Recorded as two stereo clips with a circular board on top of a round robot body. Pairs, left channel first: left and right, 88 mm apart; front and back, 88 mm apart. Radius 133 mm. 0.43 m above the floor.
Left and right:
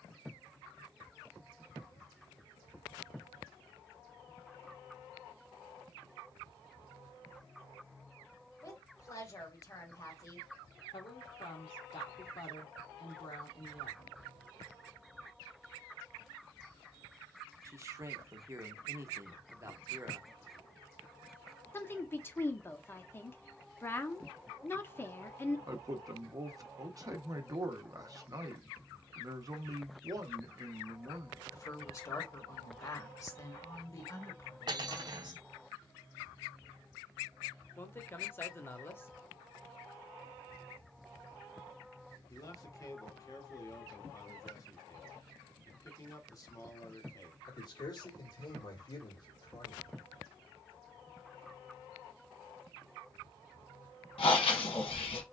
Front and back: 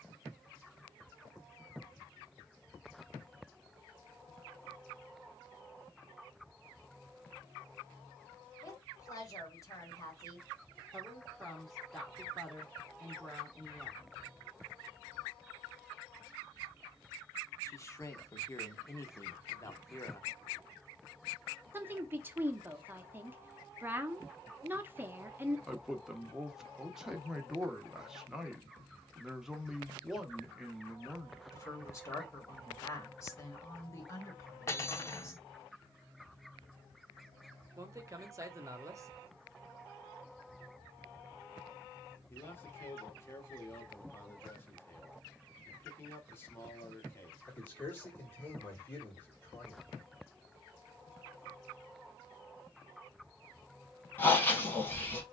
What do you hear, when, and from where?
8.6 s a woman speaking: 45° left, 1.8 m
10.9 s a woman speaking: 90° left, 1.6 m
17.6 s a man speaking: 45° right, 1.0 m
21.7 s a woman speaking: 135° left, 0.9 m
25.7 s a man speaking: 100° right, 0.8 m
31.5 s a woman speaking: 50° left, 1.9 m
34.7 s cutlery clinking: 55° right, 0.8 m
37.8 s a man speaking: 145° left, 1.0 m
42.3 s a man speaking: 55° left, 1.4 m
47.5 s a man speaking: 65° left, 1.8 m
54.2 s breathing: 70° left, 1.0 m